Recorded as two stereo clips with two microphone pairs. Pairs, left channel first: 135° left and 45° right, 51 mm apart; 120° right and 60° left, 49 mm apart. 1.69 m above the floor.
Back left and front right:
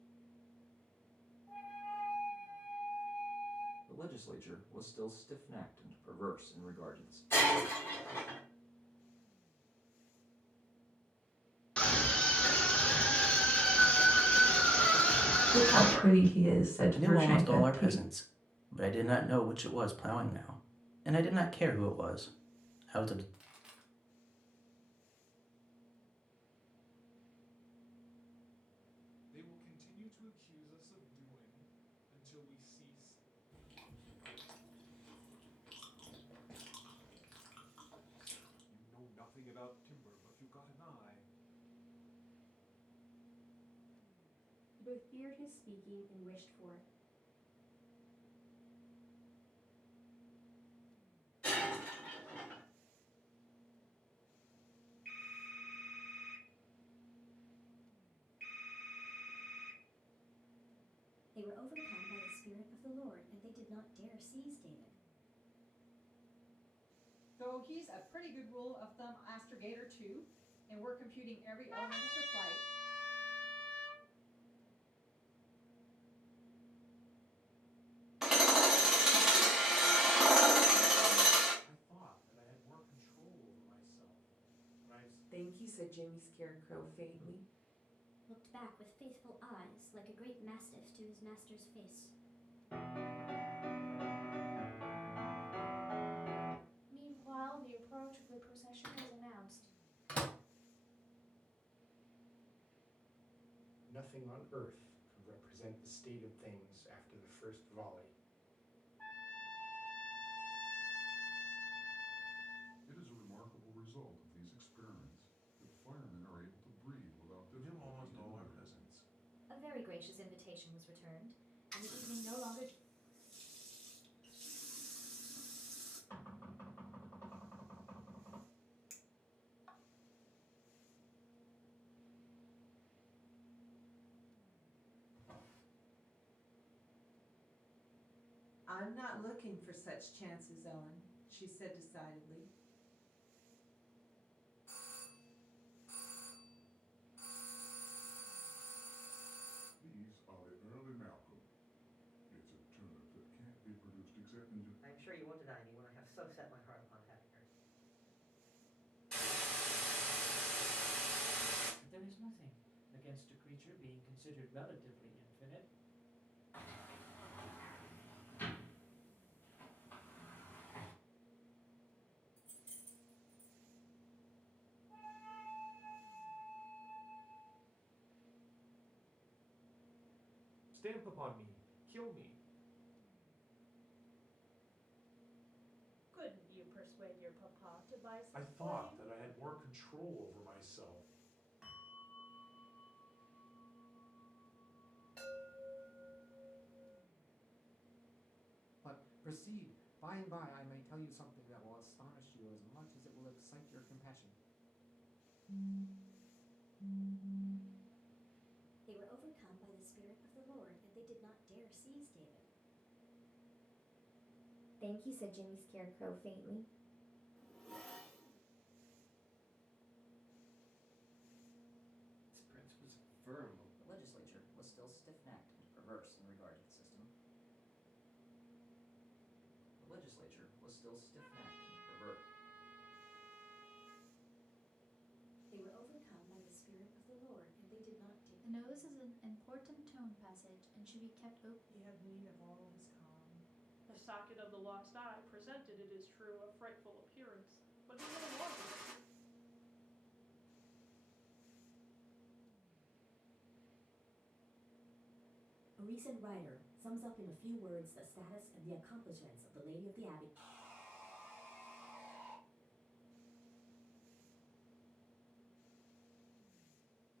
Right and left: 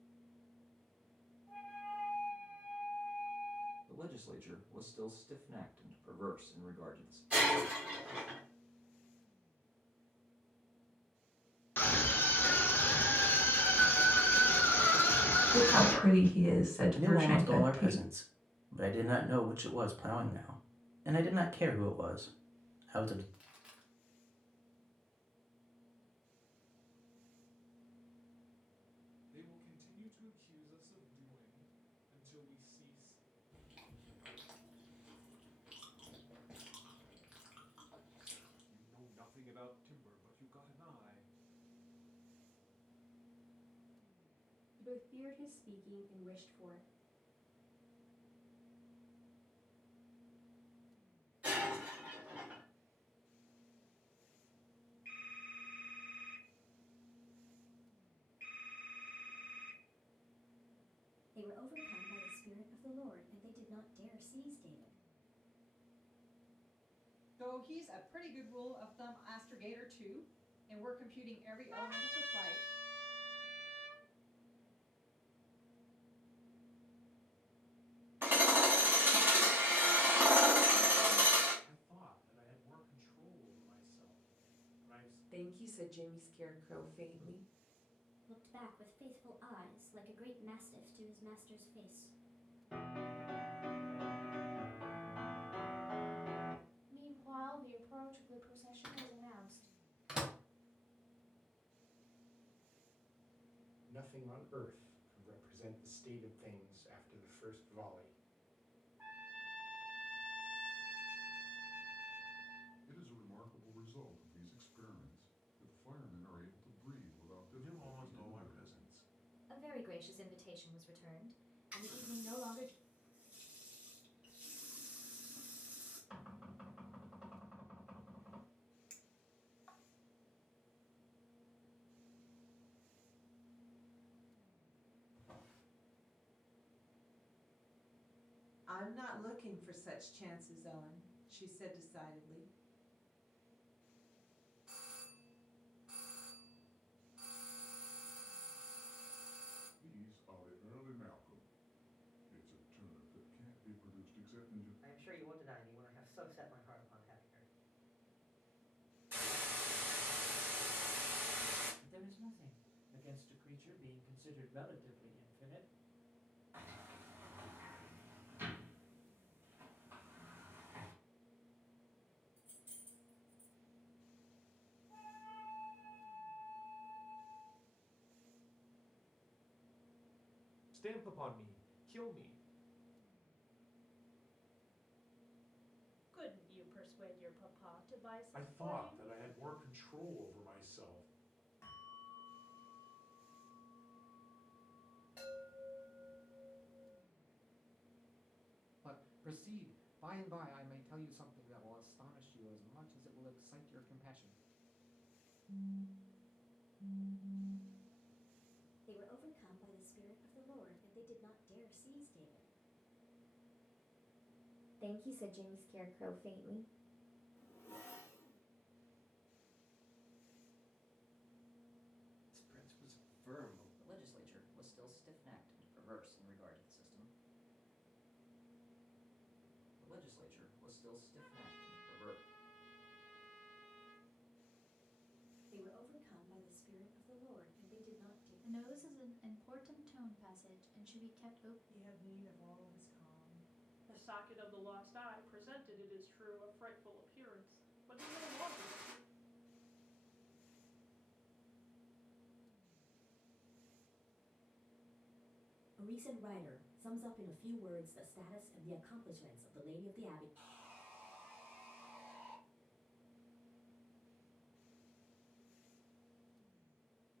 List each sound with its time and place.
1.5 s a flute: 155° right, 1.2 m
3.9 s a man speaking: 105° left, 0.7 m
7.3 s breaking glass: 120° left, 1.3 m
11.8 s a scream: 155° right, 0.7 m
15.5 s a woman speaking: 135° left, 1.4 m
16.9 s a man speaking: 50° left, 0.5 m
23.3 s a pop: 15° left, 0.7 m
29.3 s a man speaking: 65° left, 0.9 m
33.5 s chewing: 85° left, 0.7 m
38.7 s a man speaking: 100° left, 0.6 m
44.8 s a woman speaking: 105° left, 0.9 m
51.4 s breaking glass: 85° left, 1.3 m
55.0 s a phone ringing: 60° left, 1.5 m
61.4 s a woman speaking: 45° left, 1.1 m
67.4 s a woman speaking: 150° left, 1.0 m
71.7 s a trumpet: 70° left, 0.6 m
78.2 s hammering: 35° left, 0.7 m
81.7 s a man speaking: 110° left, 1.3 m
85.3 s a woman speaking: 150° left, 0.9 m
88.3 s a woman speaking: 75° left, 0.7 m
92.7 s a piano: 135° left, 0.9 m
96.9 s a woman speaking: 60° left, 1.3 m
98.8 s a microwave: 120° left, 0.7 m
103.9 s a man speaking: 70° left, 1.2 m
109.0 s a trumpet: 75° left, 1.9 m
112.9 s a man speaking: 175° right, 0.7 m
117.5 s a man speaking: 25° left, 1.0 m
119.5 s a woman speaking: 25° right, 0.6 m
121.7 s a running tap: 75° left, 0.7 m
126.1 s knocking: 130° left, 1.4 m
128.9 s a clink: 115° right, 0.5 m
135.2 s a drawer: 165° left, 1.2 m
138.7 s a woman speaking: 135° left, 0.8 m
144.7 s a doorbell: 135° left, 0.5 m
149.8 s a man speaking: 115° left, 1.0 m
154.8 s a man speaking: 125° left, 1.1 m
159.1 s a hiss: 75° left, 1.6 m
161.8 s a man speaking: 70° left, 1.0 m
166.5 s a sliding door: 95° left, 0.5 m
172.4 s keys jangling: 90° left, 1.4 m
174.9 s a flute: 155° right, 0.6 m
180.7 s a man speaking: 45° right, 0.6 m
186.1 s a woman speaking: 30° right, 0.6 m
188.3 s a man speaking: 25° left, 0.9 m
191.6 s a bell: 120° right, 0.7 m
195.2 s a chime: 90° left, 1.8 m
198.8 s a man speaking: 120° left, 0.6 m
205.5 s a phone buzzing: 95° left, 0.6 m
208.9 s a woman speaking: 130° right, 0.6 m
214.8 s a woman speaking: 90° left, 0.9 m
217.4 s a zipper: 140° right, 0.6 m
222.3 s a man speaking: 55° right, 0.8 m
223.8 s a man speaking: 130° left, 0.7 m
229.8 s a man speaking: 20° left, 0.9 m
231.2 s a trumpet: 15° right, 1.3 m
235.5 s a woman speaking: 115° left, 1.1 m
238.4 s a woman speaking: 5° left, 0.6 m
241.7 s a woman speaking: 155° right, 0.8 m
243.9 s a woman speaking: 20° left, 0.7 m
248.0 s a gunshot: 40° left, 0.9 m
255.8 s a woman speaking: straight ahead, 0.6 m
260.4 s sawing: 15° left, 1.1 m